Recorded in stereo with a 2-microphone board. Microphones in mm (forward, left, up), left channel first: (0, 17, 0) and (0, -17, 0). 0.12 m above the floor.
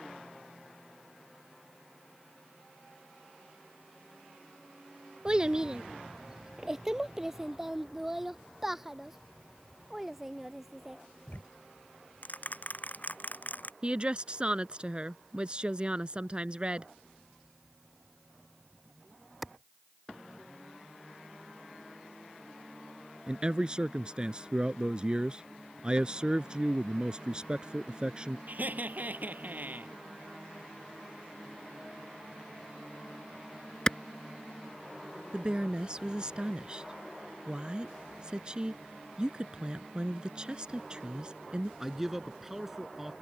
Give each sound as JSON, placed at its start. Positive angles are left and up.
{"t": 5.2, "sound": "a child speaking", "side_deg": -25}
{"t": 11.3, "sound": "ticking", "side_deg": 55}
{"t": 13.8, "sound": "a woman speaking", "side_deg": -30}
{"t": 19.4, "sound": "a clap", "side_deg": -5}
{"t": 23.3, "sound": "a man speaking", "side_deg": -25}
{"t": 28.5, "sound": "laughter", "side_deg": -55}
{"t": 33.9, "sound": "a clap", "side_deg": 25}
{"t": 35.3, "sound": "a woman speaking", "side_deg": -25}
{"t": 41.8, "sound": "a man speaking", "side_deg": -10}